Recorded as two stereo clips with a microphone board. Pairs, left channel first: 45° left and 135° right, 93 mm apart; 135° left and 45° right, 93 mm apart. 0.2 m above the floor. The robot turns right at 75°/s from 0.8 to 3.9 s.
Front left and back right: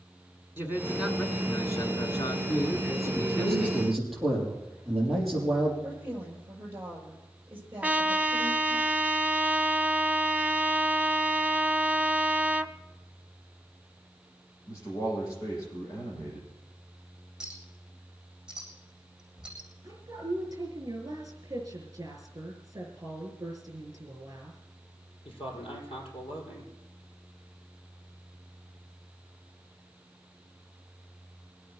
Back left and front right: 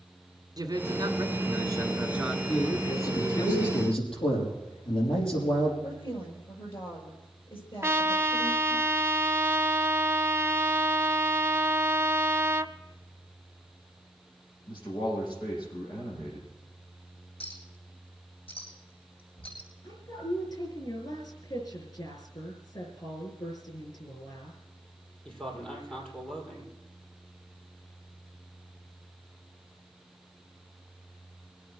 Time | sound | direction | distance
0.6 | a man speaking | 75° right | 1.7 m
3.1 | a man speaking | 70° left | 6 m
5.8 | a woman speaking | 155° left | 5.5 m
7.8 | a trumpet | 75° right | 0.6 m
14.7 | a man speaking | 100° left | 8.5 m
17.4 | a clink | 145° left | 6 m
19.8 | a woman speaking | 175° left | 5 m
25.2 | a man speaking | 55° left | 5.5 m